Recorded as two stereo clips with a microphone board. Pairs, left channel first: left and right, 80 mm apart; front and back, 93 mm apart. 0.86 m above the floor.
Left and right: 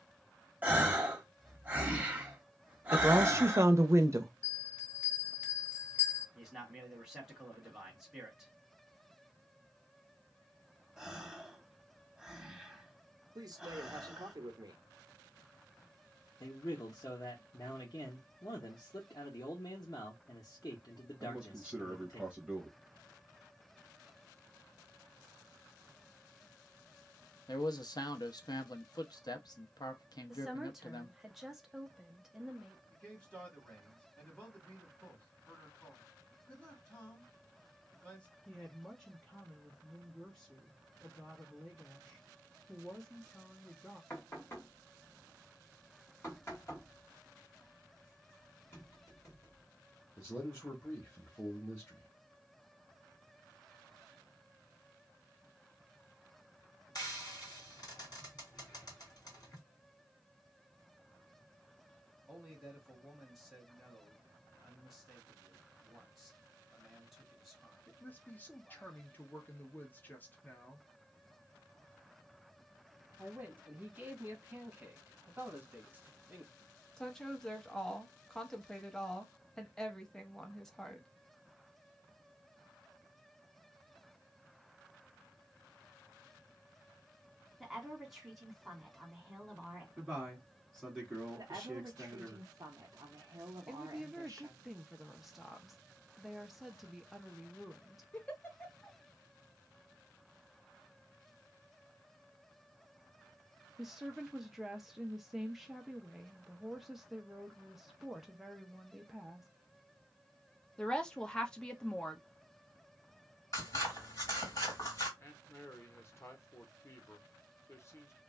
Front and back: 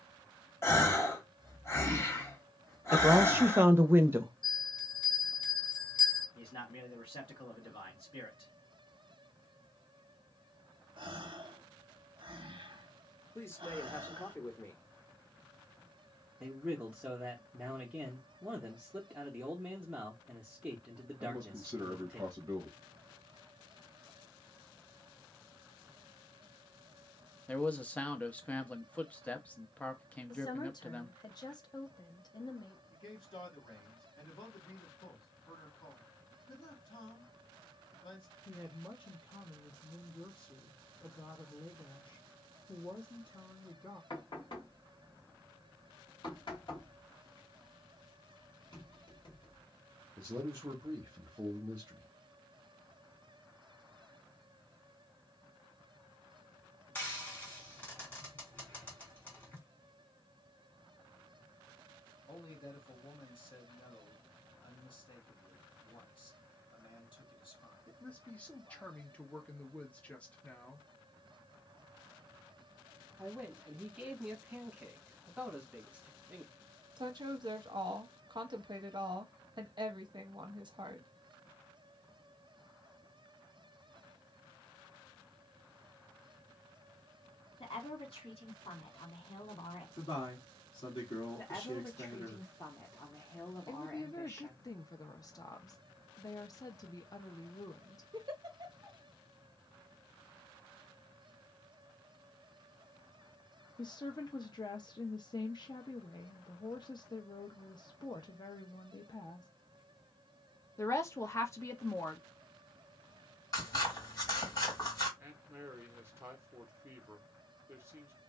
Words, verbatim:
At last you found a window. He is not merely the receptacle of a divine spirit. Please stay and have some coffee with me. They wriggled so that, now and again, one of them slipped out of the old man's mouth and escaped into the darkness. I must consider every possibility. There was a sound of scrambling footsteps, and Park came the dripping up to them. The had just opened in the maple. He gave Star the reins, and above the beat of hoofs, heard her call, "Good luck, Tom." He had much in common with Ninjutsu, the god of Lagash, who was in turn a god. His letters were brief and full of mystery. Only that if a woman said no unmistakably once, a man took it as fine. It must be so charming to work in the woods just now. I went, and he gave me a pancake, about as big as two fingers. Sancho observed all, contemplated all, and everything won his heart. The ever-retreating summit on the hill of our... Goodbye, Sunday girl. The ever-retreating summit on the hill of our ambition. It would be a very good thing for the Rostovs. They are said to be utterly ruined. His servant was dressed in the same shabby way, and the horses they rode were the sport of everyone they passed. The rest will have to be at the morgue. Aunt Mary has typhoid fever. There seems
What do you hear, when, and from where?
0.6 s a gasp: 35° right, 0.7 m
2.9 s a woman speaking: 125° right, 0.5 m
4.4 s a bell: 25° right, 1.1 m
6.3 s a man speaking: 5° right, 1.6 m
11.0 s a gasp: 175° right, 0.6 m
13.3 s a man speaking: 60° right, 0.7 m
16.4 s a man speaking: 100° left, 0.8 m
21.2 s a man speaking: 175° right, 0.8 m
27.5 s a man speaking: 75° left, 0.6 m
30.3 s a woman speaking: 10° right, 0.8 m
32.9 s a man speaking: 15° left, 1.6 m
38.5 s a woman speaking: 5° left, 1.8 m
44.1 s knocking: 30° left, 1.1 m
50.2 s a man speaking: 145° left, 0.8 m
57.0 s frying: 65° left, 1.8 m
62.3 s a man speaking: straight ahead, 1.7 m
67.9 s a man speaking: 55° left, 0.8 m
73.2 s a man speaking: 120° right, 1.0 m
77.0 s a woman speaking: 170° left, 0.7 m
87.6 s a woman speaking: straight ahead, 1.7 m
90.0 s a man speaking: 10° right, 1.6 m
91.4 s a woman speaking: 55° right, 0.7 m
93.7 s a woman speaking: 5° right, 0.6 m
98.1 s a giggle: 150° left, 0.7 m
103.8 s a woman speaking: 5° right, 0.5 m
110.8 s a woman speaking: 20° left, 0.5 m
113.5 s scissors: 45° left, 1.5 m
115.2 s a man speaking: 130° left, 0.8 m